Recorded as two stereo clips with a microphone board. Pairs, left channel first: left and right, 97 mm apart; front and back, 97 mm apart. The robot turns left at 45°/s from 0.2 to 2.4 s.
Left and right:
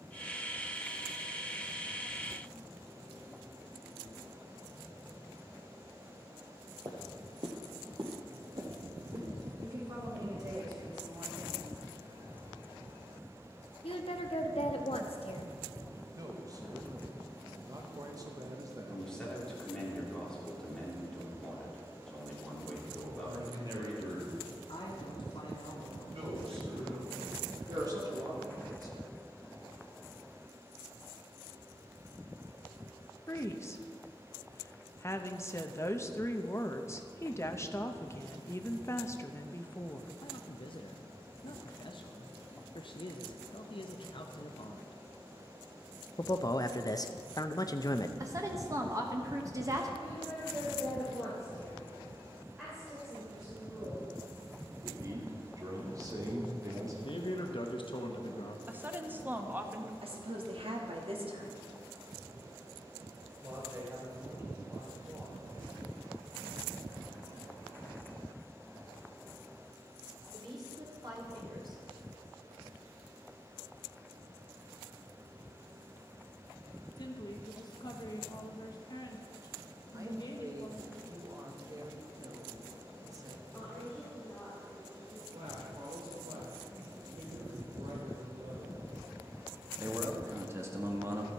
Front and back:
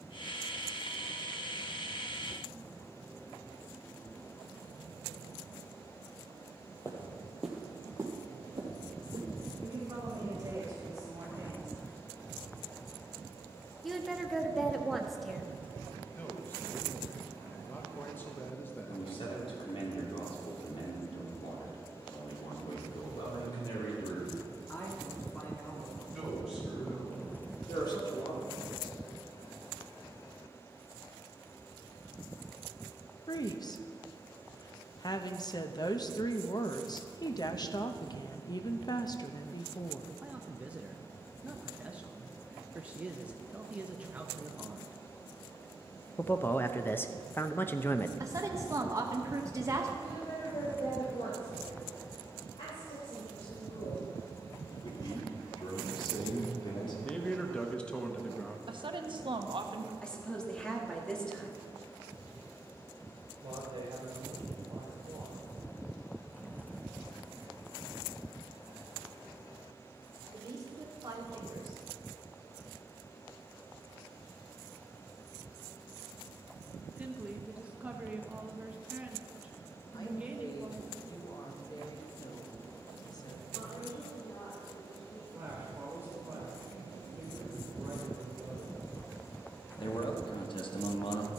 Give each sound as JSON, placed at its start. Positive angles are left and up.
{"t": 6.8, "sound": "footsteps", "azimuth_deg": -55, "distance_m": 1.7}
{"t": 9.6, "sound": "a woman speaking", "azimuth_deg": -130, "distance_m": 2.0}
{"t": 13.8, "sound": "a woman speaking", "azimuth_deg": 90, "distance_m": 1.2}
{"t": 16.1, "sound": "a man speaking", "azimuth_deg": -60, "distance_m": 1.1}
{"t": 18.9, "sound": "a man speaking", "azimuth_deg": 10, "distance_m": 3.0}
{"t": 23.1, "sound": "a man speaking", "azimuth_deg": -45, "distance_m": 4.5}
{"t": 24.7, "sound": "a man speaking", "azimuth_deg": 60, "distance_m": 2.0}
{"t": 26.1, "sound": "a man speaking", "azimuth_deg": -90, "distance_m": 4.5}
{"t": 27.7, "sound": "a man speaking", "azimuth_deg": -40, "distance_m": 2.5}
{"t": 33.3, "sound": "a woman speaking", "azimuth_deg": 35, "distance_m": 0.7}
{"t": 40.2, "sound": "a man speaking", "azimuth_deg": 105, "distance_m": 0.6}
{"t": 46.2, "sound": "a man speaking", "azimuth_deg": 60, "distance_m": 0.5}
{"t": 48.2, "sound": "a woman speaking", "azimuth_deg": -135, "distance_m": 0.7}
{"t": 50.0, "sound": "a woman speaking", "azimuth_deg": -5, "distance_m": 3.5}
{"t": 54.8, "sound": "a man speaking", "azimuth_deg": -35, "distance_m": 2.5}
{"t": 57.0, "sound": "a man speaking", "azimuth_deg": 80, "distance_m": 1.1}
{"t": 58.7, "sound": "a woman speaking", "azimuth_deg": -155, "distance_m": 0.9}
{"t": 60.0, "sound": "a woman speaking", "azimuth_deg": -80, "distance_m": 1.7}
{"t": 63.4, "sound": "a man speaking", "azimuth_deg": -150, "distance_m": 4.0}
{"t": 70.3, "sound": "a woman speaking", "azimuth_deg": -135, "distance_m": 3.0}
{"t": 77.0, "sound": "a woman speaking", "azimuth_deg": 110, "distance_m": 1.1}
{"t": 79.9, "sound": "a woman speaking", "azimuth_deg": -40, "distance_m": 1.2}
{"t": 83.5, "sound": "a woman speaking", "azimuth_deg": 5, "distance_m": 3.5}
{"t": 85.3, "sound": "a man speaking", "azimuth_deg": -110, "distance_m": 3.5}
{"t": 89.8, "sound": "a man speaking", "azimuth_deg": -30, "distance_m": 1.2}